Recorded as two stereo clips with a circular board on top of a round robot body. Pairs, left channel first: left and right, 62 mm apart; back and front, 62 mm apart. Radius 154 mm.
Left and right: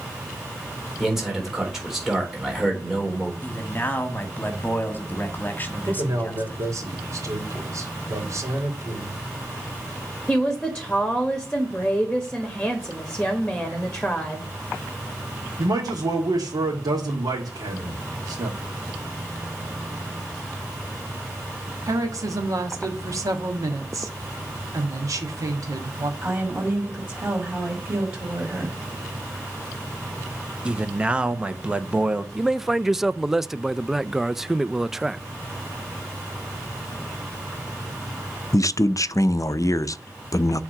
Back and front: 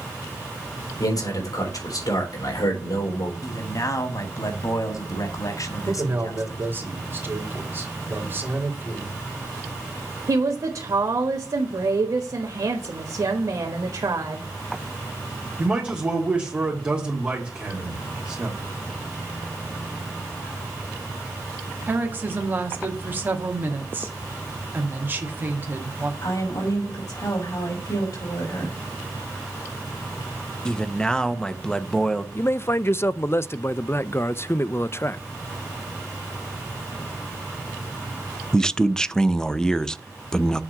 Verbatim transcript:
The inside of the cottage was dark, and I heard no movement. Even now, my blood boils at the recollection of this. Now that doesn't disturb things from sanity. He was the tallest and bravest and handsomest young man in the tribe. You might as well wish for a dozen light cannon. Snap. Paroxysm lasted for several minutes, and then she fainted. I am unable to tell how I feel toward her. Even now, my blood boiled. You may find yourself molested by the blackguards whom it will attract. We stood straining our ears, but not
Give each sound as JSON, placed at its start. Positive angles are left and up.
{"t": 1.0, "sound": "a man speaking", "azimuth_deg": -175, "distance_m": 3.5}
{"t": 3.4, "sound": "a man speaking", "azimuth_deg": 150, "distance_m": 1.6}
{"t": 5.9, "sound": "a man speaking", "azimuth_deg": -55, "distance_m": 2.5}
{"t": 10.3, "sound": "a woman speaking", "azimuth_deg": 15, "distance_m": 1.6}
{"t": 15.6, "sound": "a man speaking", "azimuth_deg": -70, "distance_m": 1.8}
{"t": 21.9, "sound": "a woman speaking", "azimuth_deg": -60, "distance_m": 1.5}
{"t": 26.2, "sound": "a woman speaking", "azimuth_deg": -165, "distance_m": 4.5}
{"t": 30.6, "sound": "a man speaking", "azimuth_deg": -130, "distance_m": 1.0}
{"t": 32.4, "sound": "a man speaking", "azimuth_deg": -170, "distance_m": 0.5}
{"t": 38.5, "sound": "a man speaking", "azimuth_deg": 100, "distance_m": 0.6}